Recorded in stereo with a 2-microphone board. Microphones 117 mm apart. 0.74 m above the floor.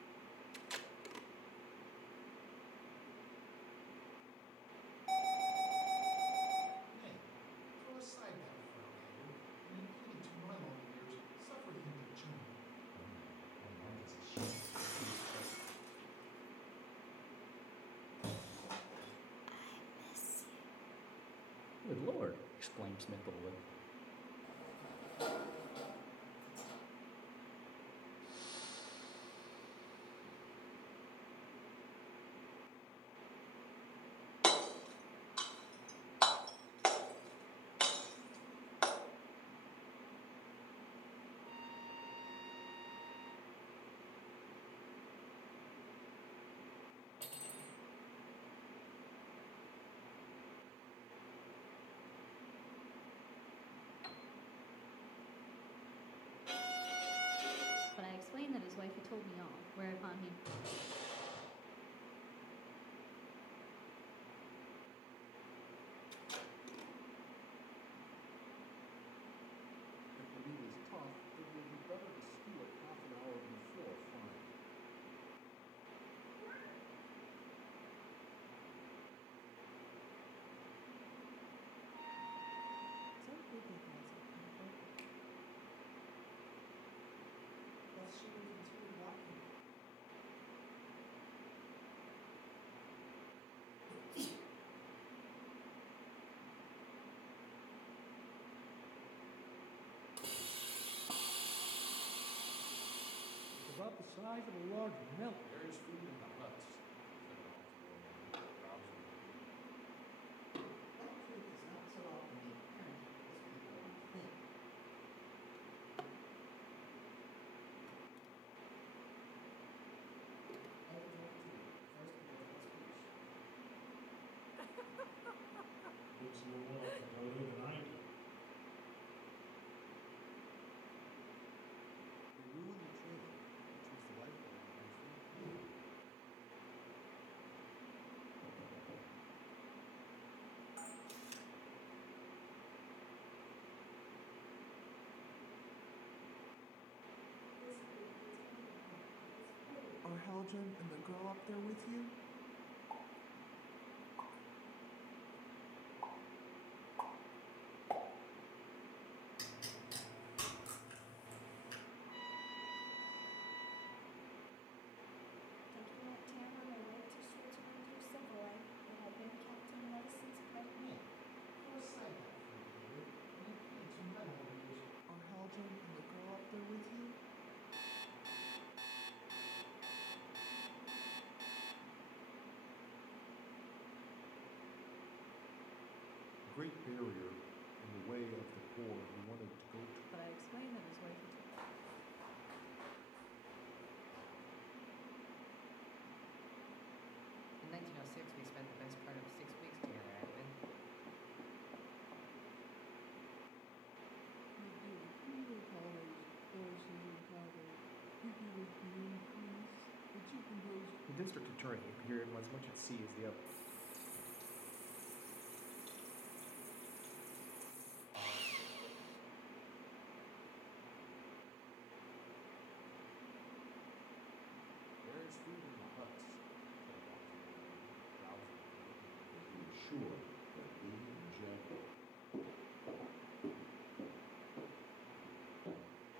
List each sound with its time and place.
0.5 s tape being pulled: 5° right (ahead or behind), 1.0 m
5.1 s an alarm: centre (ahead or behind), 3 m
6.9 s a man speaking: 5° right (ahead or behind), 4 m
12.9 s a man speaking: 30° left (ahead or behind), 4.5 m
14.4 s breaking glass: 20° left (ahead or behind), 1.8 m
19.5 s whispering: 65° left (ahead or behind), 1.2 m
21.8 s a man speaking: 10° left (ahead or behind), 0.7 m
24.4 s a sliding door: 45° left (ahead or behind), 0.8 m
28.2 s breathing: 35° left (ahead or behind), 0.7 m
34.4 s hammering: 10° left (ahead or behind), 1.3 m
41.4 s a trumpet: 55° right (ahead or behind), 0.9 m
47.2 s cutlery clinking: 80° right, 1.6 m
54.0 s a piano: 25° left (ahead or behind), 1.3 m
56.5 s a violin: 5° right (ahead or behind), 2.5 m
58.0 s a woman speaking: 5° left (ahead or behind), 0.6 m
60.5 s an explosion: 50° left (ahead or behind), 1.7 m
66.1 s tape being pulled: 40° left (ahead or behind), 1.7 m
70.2 s a man speaking: 25° right (ahead or behind), 1.0 m
76.4 s a cat meowing: centre (ahead or behind), 3.5 m
81.8 s a trumpet: 30° right (ahead or behind), 1.6 m
83.2 s a woman speaking: 30° right (ahead or behind), 0.6 m
85.0 s a finger snap: 45° right (ahead or behind), 1.4 m
88.0 s a woman speaking: 35° right (ahead or behind), 2.5 m
93.9 s a sneeze: 35° right (ahead or behind), 3 m
100.2 s a hiss: 55° right (ahead or behind), 0.7 m
103.6 s a man speaking: 20° right (ahead or behind), 0.7 m
105.4 s a man speaking: centre (ahead or behind), 1.9 m
108.3 s a clap: 50° right (ahead or behind), 3 m
111.0 s a man speaking: 10° left (ahead or behind), 4 m
115.5 s a drawer: centre (ahead or behind), 0.5 m
120.9 s a man speaking: 25° left (ahead or behind), 4.5 m
124.6 s a giggle: 15° left (ahead or behind), 0.5 m
126.1 s a man speaking: 80° right, 3 m
132.4 s a man speaking: 30° right (ahead or behind), 0.9 m
135.3 s a whoosh: 5° right (ahead or behind), 4 m
138.4 s knocking: 30° right (ahead or behind), 3 m
140.8 s a camera shutter: 75° right (ahead or behind), 2.5 m
147.6 s a woman speaking: 20° left (ahead or behind), 5.5 m
150.0 s a woman speaking: 25° left (ahead or behind), 0.6 m
152.9 s a pop: 15° left (ahead or behind), 1.3 m
159.4 s a pop: 40° left (ahead or behind), 4 m
162.0 s a trumpet: 60° right (ahead or behind), 2.5 m
165.7 s a woman speaking: 45° left (ahead or behind), 1.3 m
170.8 s a man speaking: 45° left (ahead or behind), 2 m
175.1 s a woman speaking: 30° right (ahead or behind), 0.8 m
177.7 s an alarm clock: 30° right (ahead or behind), 0.8 m
186.5 s a man speaking: 20° left (ahead or behind), 0.7 m
190.1 s a woman speaking: 25° left (ahead or behind), 0.5 m
191.5 s footsteps: 25° right (ahead or behind), 3 m; by 194.3 s 10° left (ahead or behind), 3.5 m
197.6 s a man speaking: 5° left (ahead or behind), 1.0 m
199.5 s knocking: 20° right (ahead or behind), 1.1 m
204.6 s a woman speaking: 15° left (ahead or behind), 0.6 m
211.1 s a man speaking: 15° left (ahead or behind), 0.6 m
213.4 s a running tap: 65° right (ahead or behind), 2.5 m
218.1 s sawing: 65° right (ahead or behind), 0.7 m
225.0 s a man speaking: 30° right (ahead or behind), 1.0 m
229.3 s a man speaking: 55° right (ahead or behind), 1.1 m
231.7 s footsteps: 30° left (ahead or behind), 5.5 m; by 235.8 s 10° right (ahead or behind), 4.5 m